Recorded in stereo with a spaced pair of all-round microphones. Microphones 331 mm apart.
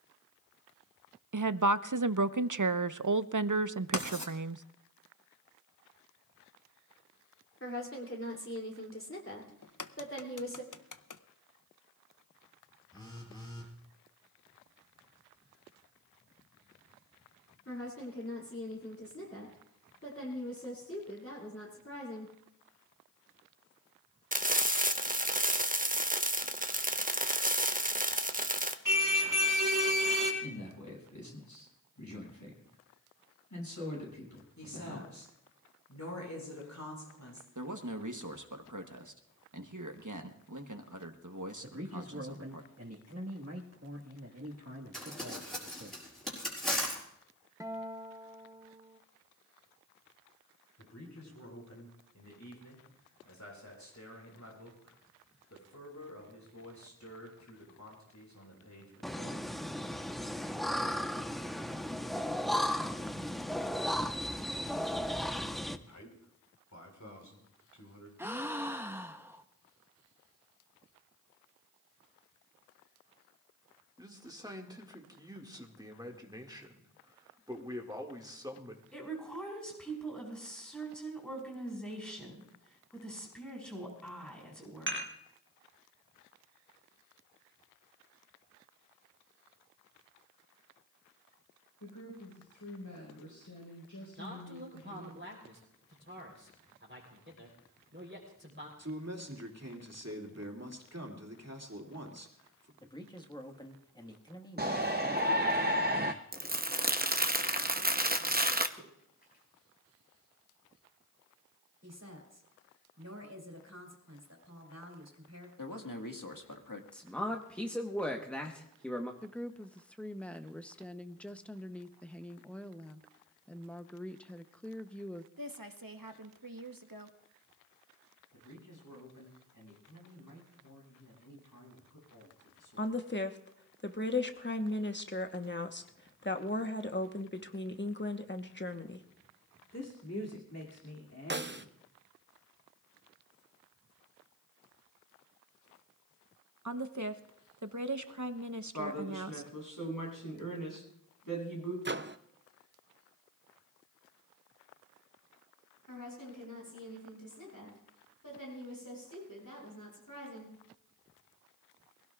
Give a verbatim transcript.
It had boxes and broken chairs, old fenders, and picture frames. Her husband could not see anything to sniff at, but then he was... So Her husband could not see anything to sniff at, but then he was so stupid that was not surprising. In that way of business, rejoined Fagin. And so are the people. Besides, nor is it a consequence. There was no resource but a protest. And here again, Lincoln uttered the voice of the conscience of the party. And the enemy might pour in at any time and take life. The breaches were open in the evening as I sat staring at my book. The fervor of his voice stirred through the quantities on the page. Height, five thousand two hundred. It's the scientific use of the imagination, but we have always summoned. It requires people of a certain organization with a spiritual eye, as it were. The group of the three men were standing just not to look upon the blackness of Taurus, have I come hither, nor yet to bind. So a messenger came to say the bear must come to the castle at once. The breaches were open, and the enemy... He says, nor is it a consequence that Paul values compared... There was no resource but a protest. Smart piece of work, that. He remarked. The group of the three men were standing just underneath the hanging oil lamp, and Marguerite had a clear view of... This, I say, happened three years ago. The breaches were open, and the enemy might pour in at any time and put hold. On the fifth, the British Prime Minister announced that war had opened between England and Germany. This music makes me angry. On the fifth, the British Prime Minister Father announced... Father was so much in earnest that he booed. Her husband could not see anything to sniff at, but then he was so stupid that was not surprising.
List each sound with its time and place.
1.3 s a woman speaking: 65° right (ahead or behind), 0.5 m
3.9 s writing: 60° right (ahead or behind), 1.8 m
7.6 s a woman speaking: 40° left (ahead or behind), 3 m
9.6 s a crack: 65° left (ahead or behind), 0.6 m
12.9 s a phone buzzing: 15° left (ahead or behind), 3.5 m
17.6 s a woman speaking: 40° left (ahead or behind), 10 m
24.3 s frying: 25° right (ahead or behind), 0.8 m
28.9 s a car horn: 70° right (ahead or behind), 2.5 m
30.4 s a man speaking: 60° left (ahead or behind), 6.5 m
34.6 s a woman speaking: 55° left (ahead or behind), 6.5 m
37.5 s a man speaking: 65° right (ahead or behind), 1.1 m
41.6 s a man speaking: 50° right (ahead or behind), 1.7 m
44.9 s crumpling: centre (ahead or behind), 5.5 m
47.6 s a guitar: 10° right (ahead or behind), 0.9 m
50.8 s a man speaking: 55° left (ahead or behind), 4 m
52.1 s a man speaking: 60° left (ahead or behind), 6.5 m
59.0 s laughter: centre (ahead or behind), 0.8 m
65.9 s a man speaking: 60° left (ahead or behind), 4 m
68.2 s a gasp: 5° right (ahead or behind), 0.7 m
74.0 s a man speaking: 10° right (ahead or behind), 1.9 m
78.9 s a woman speaking: 5° left (ahead or behind), 6 m
84.9 s dishes clattering: 35° right (ahead or behind), 1.5 m
91.8 s a woman speaking: 80° left, 4.5 m
94.2 s a man speaking: 35° right (ahead or behind), 3.5 m
98.8 s a man speaking: 50° right (ahead or behind), 2.5 m
102.8 s a man speaking: 15° left (ahead or behind), 1.6 m
104.6 s a shout: 30° right (ahead or behind), 0.7 m
106.3 s crumpling: 30° right (ahead or behind), 0.7 m
108.8 s a splash: 30° left (ahead or behind), 5.5 m
111.8 s a woman speaking: 50° right (ahead or behind), 3 m
115.6 s a man speaking: 75° left (ahead or behind), 1.8 m
116.9 s a man speaking: 5° left (ahead or behind), 1.1 m
119.2 s a woman speaking: 5° left (ahead or behind), 0.8 m
125.4 s a woman speaking: 85° right, 1.1 m
128.3 s a man speaking: 70° left (ahead or behind), 8 m
132.8 s a woman speaking: 35° left (ahead or behind), 1.0 m
139.7 s a woman speaking: 50° left (ahead or behind), 2.5 m
141.3 s a snare drum: 35° right (ahead or behind), 0.5 m
146.7 s a woman speaking: 60° right (ahead or behind), 0.9 m
148.7 s a woman speaking: 70° left (ahead or behind), 9 m
151.8 s a microwave: 35° right (ahead or behind), 0.5 m
155.9 s a woman speaking: 80° left, 7.5 m